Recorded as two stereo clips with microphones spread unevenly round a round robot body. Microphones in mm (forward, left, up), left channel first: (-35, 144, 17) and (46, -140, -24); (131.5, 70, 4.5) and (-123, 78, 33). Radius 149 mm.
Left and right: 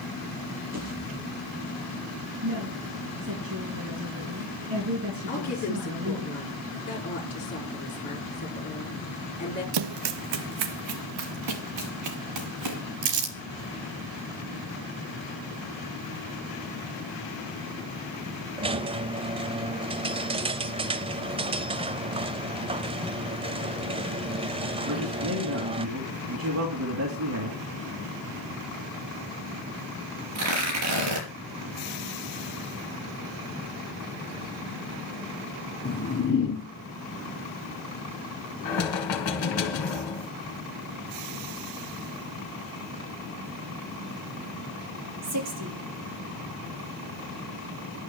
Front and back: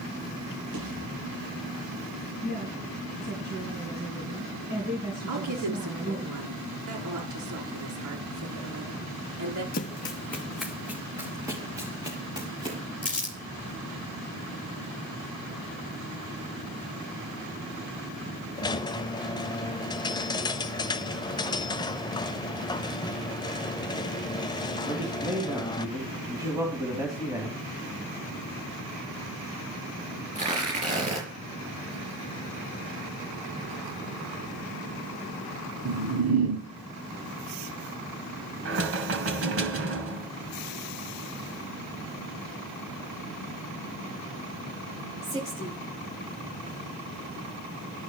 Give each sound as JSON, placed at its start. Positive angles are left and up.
{"t": 0.7, "sound": "a pop", "azimuth_deg": -135, "distance_m": 8.5}
{"t": 2.4, "sound": "a woman speaking", "azimuth_deg": -120, "distance_m": 3.5}
{"t": 5.3, "sound": "a woman speaking", "azimuth_deg": 175, "distance_m": 5.5}
{"t": 9.7, "sound": "running footsteps", "azimuth_deg": -65, "distance_m": 0.7}
{"t": 13.0, "sound": "crumpling", "azimuth_deg": -85, "distance_m": 3.0}
{"t": 18.6, "sound": "a squeak", "azimuth_deg": -45, "distance_m": 0.6}
{"t": 24.9, "sound": "a man speaking", "azimuth_deg": -100, "distance_m": 2.5}
{"t": 30.4, "sound": "tearing paper", "azimuth_deg": -110, "distance_m": 4.5}
{"t": 35.9, "sound": "a whoosh", "azimuth_deg": 160, "distance_m": 5.0}
{"t": 38.6, "sound": "knocking", "azimuth_deg": 145, "distance_m": 3.5}
{"t": 45.2, "sound": "a woman speaking", "azimuth_deg": -110, "distance_m": 6.5}